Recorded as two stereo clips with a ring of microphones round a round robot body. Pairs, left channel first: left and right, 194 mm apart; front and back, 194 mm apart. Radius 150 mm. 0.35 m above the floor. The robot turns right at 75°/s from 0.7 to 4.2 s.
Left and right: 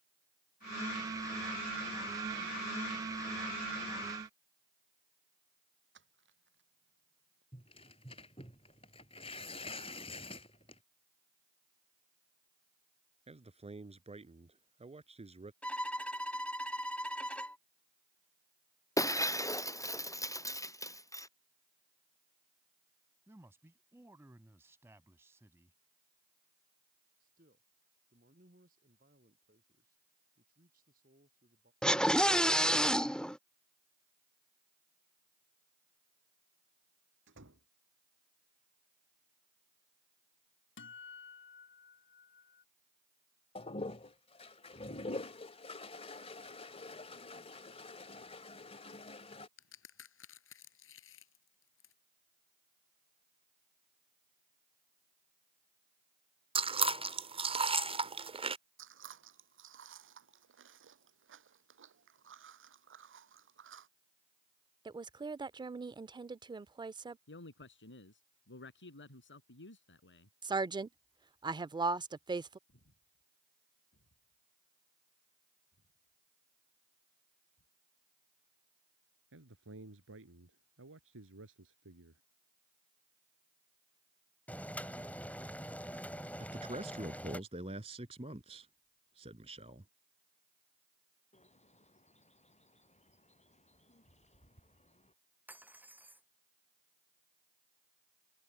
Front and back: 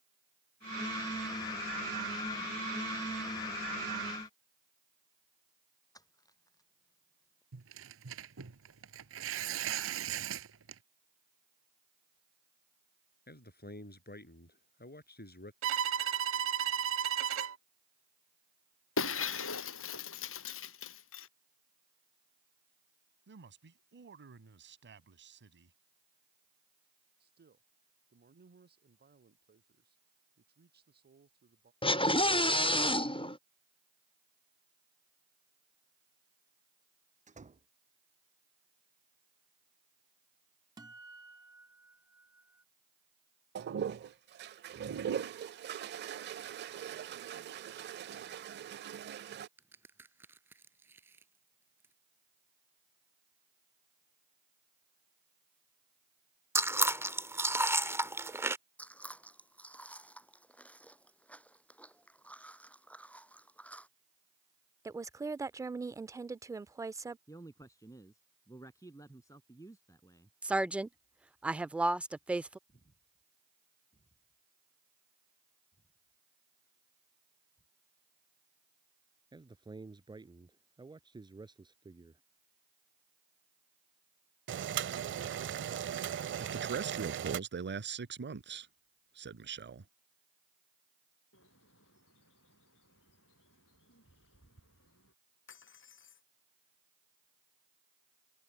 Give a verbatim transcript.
As the flames brightened, I watched his ret- There must be order in an established city. Still, the more numerous and violent pleasures, which reach the soul through the body. It was clear that Germany intended to employ sub- The only question is, will Rakib let himself be used that way? Sergeant, I have lost a faithful... As the flames brightened, I watched his restless figure. The terrestrial poles, they last six months, said Michelle.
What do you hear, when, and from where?
6.0 s crushing: 70° right
7.5 s tearing paper: 160° left
13.3 s a man speaking: 35° right
15.6 s a violin: 175° left
19.0 s breaking glass: 15° left
23.3 s a man speaking: 170° right
27.2 s a man speaking: 150° right
31.8 s a scream: 10° left
37.3 s a door slam: 130° right
40.8 s a guitar: 105° left
43.5 s a toilet flushing: 150° left
49.6 s a crack: 100° left
56.5 s chewing: 115° right
58.8 s chewing: 85° right
64.8 s a woman speaking: 125° right
67.3 s a man speaking: 80° left
70.4 s a woman speaking: 105° right
72.7 s breathing: 60° left
79.3 s a man speaking: 115° right
84.5 s boiling: 175° left
86.4 s a man speaking: 160° right
91.3 s a bird: 35° left
95.5 s cutlery clinking: 10° right